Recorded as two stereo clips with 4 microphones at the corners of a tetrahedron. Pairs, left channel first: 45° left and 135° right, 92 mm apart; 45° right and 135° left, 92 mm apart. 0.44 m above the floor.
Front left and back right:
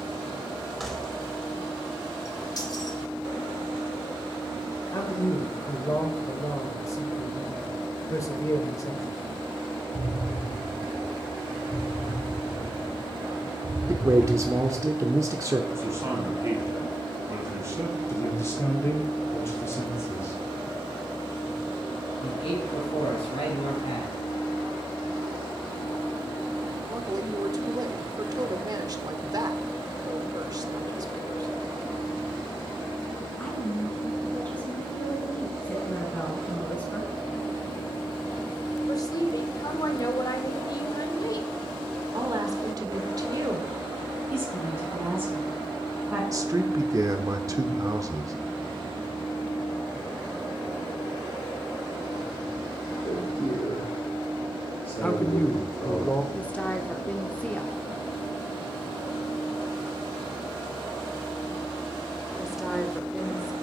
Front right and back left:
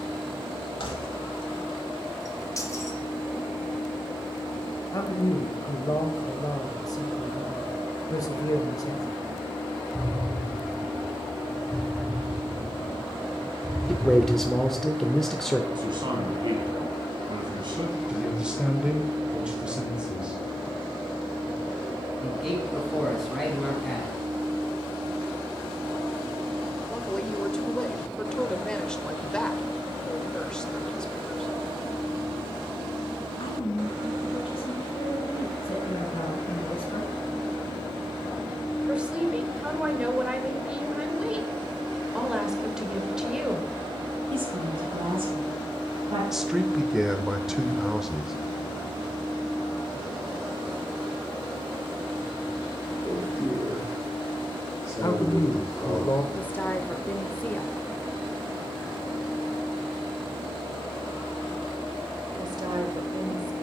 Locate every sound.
0.8 s keys jangling: 45° right, 1.5 m; by 3.0 s 15° left, 1.4 m
4.9 s a man speaking: 5° right, 1.5 m
9.9 s an explosion: 30° left, 5.5 m
13.9 s a man speaking: 125° right, 0.8 m
15.8 s a man speaking: 165° left, 3.5 m
18.1 s a man speaking: 65° left, 1.5 m
22.2 s a man speaking: 50° left, 3 m
26.9 s a woman speaking: 125° right, 1.0 m
33.4 s a woman speaking: 25° right, 5 m
38.9 s a woman speaking: 65° left, 1.3 m
42.1 s a woman speaking: 145° right, 1.7 m
44.3 s a woman speaking: 150° left, 4 m
46.3 s a man speaking: 145° right, 0.9 m
53.0 s a man speaking: 55° left, 6 m
55.0 s a man speaking: 25° right, 0.9 m
56.3 s a woman speaking: 10° right, 0.8 m
62.4 s a woman speaking: 140° left, 1.6 m